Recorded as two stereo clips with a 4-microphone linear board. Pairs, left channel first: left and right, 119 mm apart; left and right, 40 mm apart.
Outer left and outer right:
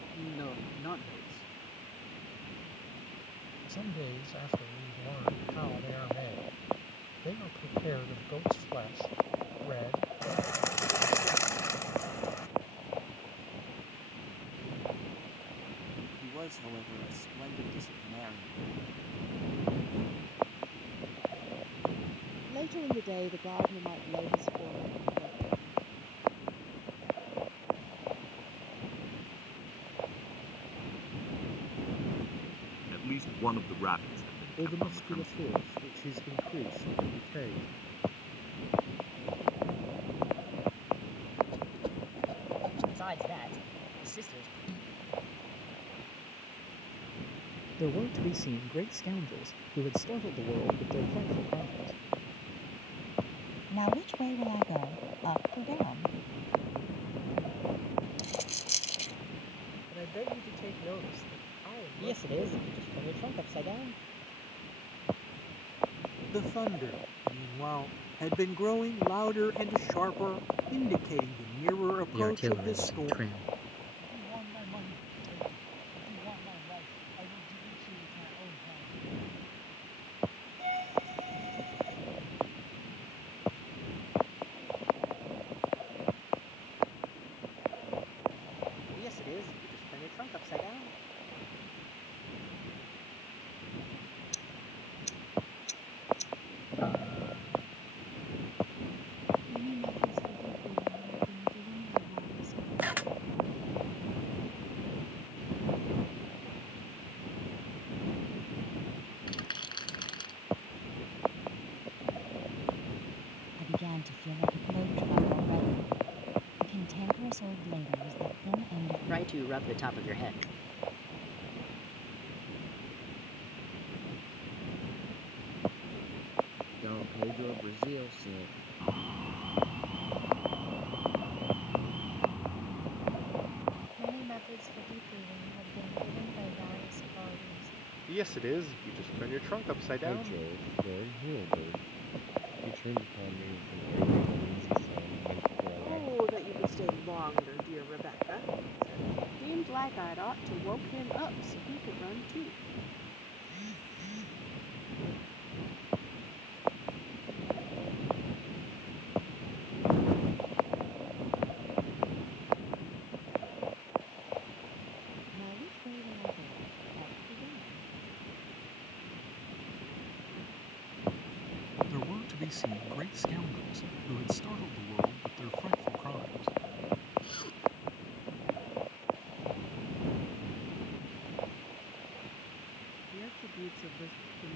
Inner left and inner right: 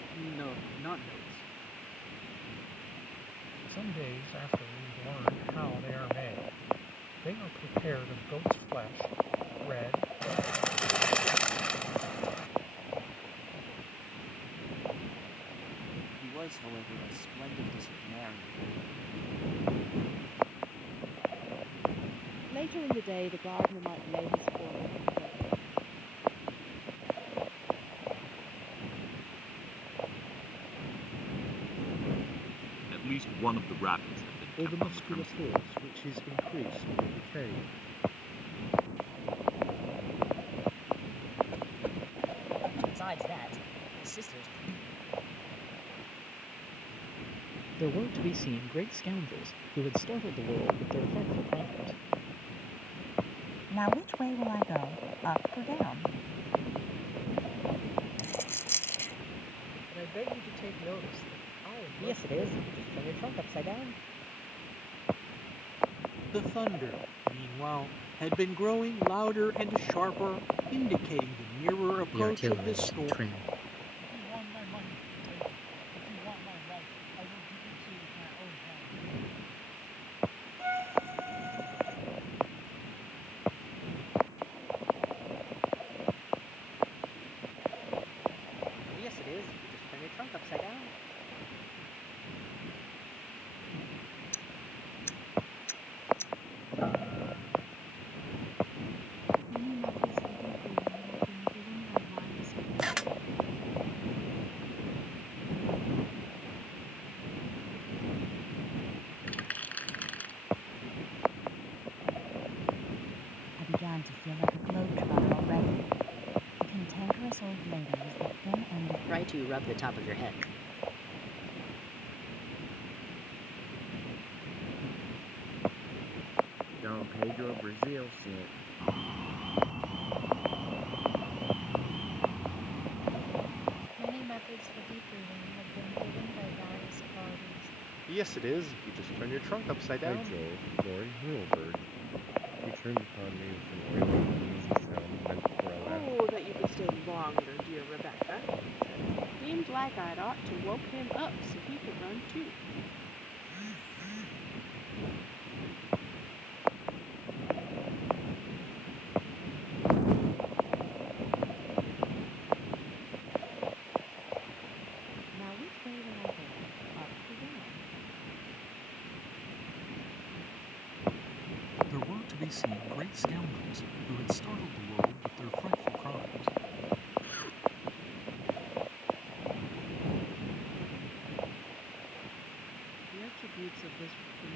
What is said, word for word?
No, not days. Some days after we learned how they are made, they are prepared of goat's flesh, red, He was, however, a splendid disciplinarian. Later in the day, the gardener might lay his forehead before him. At least one of the rabbits had been or the muscular force which is increased or decayed. Besides that, the sisters... There were to be seen great scoundrels who had startled the world with their frightful crimes. Now which way will I go, up or down? But I beg you to take notice that I am... Yes, it is. Just turn your trunk upside down. The thunder, meanwhile, had been growing louder and sharper, indicating the nearer approach the of this storm. Trim. If you want my money, take it. If you want my life, I will give it to you with my own hand. Yes, it is. You just turn your trunk upside down. Many mothers giving freely have been given their lives for I began to feel like a globetrotter already. The cantankerous old lady was the thin end of... Try to rub the top of your head. Don Pedro Brazil sent. Many methods for deep-breathing have been given by various authorities. Yes, it is. You just turn your trunk upside down. Pedro, Lord Hurlbird. He turned upon me with an oily beams of frowning meant for a laugh. Oh, that you could stay longer, dear Rebecca, he said. Seems like I'd ought to woke him up so he could run too. Now which way will I go, up or down? There were to be seen great scoundrels who had startled the world with their frightful crimes. The attributes of this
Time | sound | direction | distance
0.1 | a man speaking | 40° left (ahead or behind) | ?
3.7 | a man speaking | 40° left (ahead or behind) | ?
10.2 | a bird | 25° left (ahead or behind) | ?
16.2 | a man speaking | 20° right (ahead or behind) | ?
22.5 | a woman speaking | 35° right (ahead or behind) | ?
25.4 | tapping | 55° right (ahead or behind) | ?
32.9 | a man speaking | 20° left (ahead or behind) | ?
34.6 | a man speaking | 25° left (ahead or behind) | ?
41.5 | a whoosh | 50° right (ahead or behind) | ?
43.0 | a man speaking | 10° right (ahead or behind) | ?
44.7 | a snare drum | 45° left (ahead or behind) | ?
47.8 | a man speaking | 25° left (ahead or behind) | ?
53.7 | a woman speaking | 65° left (ahead or behind) | ?
58.2 | a dropped coin | 70° left (ahead or behind) | ?
59.9 | a woman speaking | 25° left (ahead or behind) | ?
62.0 | a man speaking | 55° right (ahead or behind) | ?
66.3 | a man speaking | 25° left (ahead or behind) | ?
72.1 | a man speaking | 10° right (ahead or behind) | ?
74.0 | a man speaking | 35° right (ahead or behind) | ?
80.6 | a violin | 70° right (ahead or behind) | ?
89.0 | a man speaking | 30° left (ahead or behind) | ?
94.3 | ticking | 70° left (ahead or behind) | ?
96.7 | a piano | 15° left (ahead or behind) | ?
99.5 | a woman speaking | 75° right (ahead or behind) | ?
102.8 | a camera shutter | 15° right (ahead or behind) | ?
109.3 | a rattle | 40° left (ahead or behind) | ?
113.6 | a woman speaking | 65° right (ahead or behind) | ?
119.1 | a man speaking | 10° left (ahead or behind) | ?
120.4 | a finger snap | 65° right (ahead or behind) | ?
126.8 | a man speaking | 60° right (ahead or behind) | ?
128.8 | an alarm | 10° right (ahead or behind) | ?
134.0 | a woman speaking | 25° right (ahead or behind) | ?
138.1 | a man speaking | 10° right (ahead or behind) | ?
140.0 | a man speaking | 85° right | ?
145.8 | a woman speaking | 25° right (ahead or behind) | ?
149.4 | a woman speaking | 25° left (ahead or behind) | ?
153.3 | a phone buzzing | 85° right | ?
165.3 | a woman speaking | 85° right | ?
171.9 | a man speaking | centre (ahead or behind) | ?
177.2 | a zipper | 45° left (ahead or behind) | ?
183.1 | a woman speaking | 20° left (ahead or behind) | ?